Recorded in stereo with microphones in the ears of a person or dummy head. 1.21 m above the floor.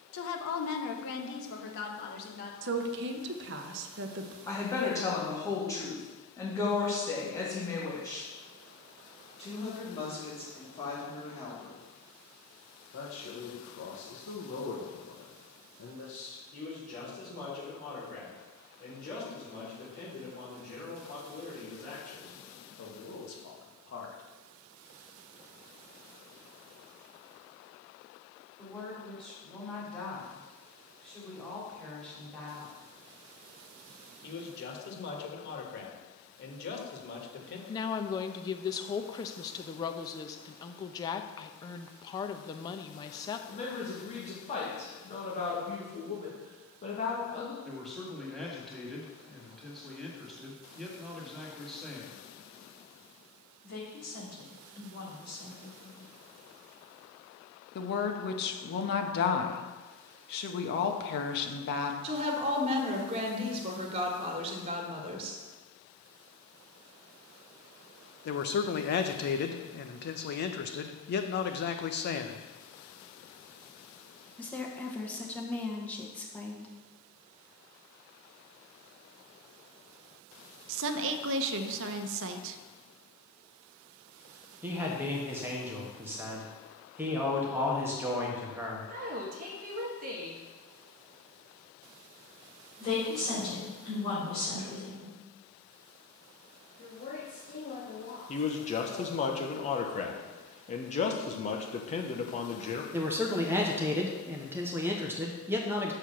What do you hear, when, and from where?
0.1 s a woman speaking: 80° left, 1.1 m; by 2.5 s 55° left (ahead or behind), 1.9 m
2.6 s a woman speaking: 60° right (ahead or behind), 0.7 m
4.5 s a woman speaking: 15° left (ahead or behind), 2 m
9.4 s a woman speaking: 30° left (ahead or behind), 2.5 m
12.9 s a man speaking: 60° left (ahead or behind), 1.4 m
16.5 s a man speaking: 40° left (ahead or behind), 3.5 m
22.8 s a man speaking: 75° left (ahead or behind), 2 m
28.6 s a woman speaking: centre (ahead or behind), 2.5 m
34.2 s a man speaking: 55° left (ahead or behind), 2.0 m
37.7 s a woman speaking: 25° left (ahead or behind), 0.6 m
43.5 s a woman speaking: 35° left (ahead or behind), 1.6 m
47.6 s a man speaking: 5° left (ahead or behind), 1.9 m
53.6 s a woman speaking: 55° left (ahead or behind), 2.5 m
57.8 s a woman speaking: 55° left (ahead or behind), 1.0 m
62.0 s a woman speaking: 30° right (ahead or behind), 1.3 m
68.2 s a man speaking: 50° left (ahead or behind), 0.8 m
74.4 s a woman speaking: 10° left (ahead or behind), 1.2 m
80.7 s a woman speaking: 65° right (ahead or behind), 0.7 m
84.6 s a man speaking: 10° right (ahead or behind), 1.6 m
88.9 s a woman speaking: 40° right (ahead or behind), 1.7 m
92.8 s a woman speaking: 30° left (ahead or behind), 3.5 m
96.8 s a woman speaking: 40° left (ahead or behind), 2.5 m
98.3 s a man speaking: 30° left (ahead or behind), 0.9 m
102.9 s a man speaking: 10° right (ahead or behind), 0.7 m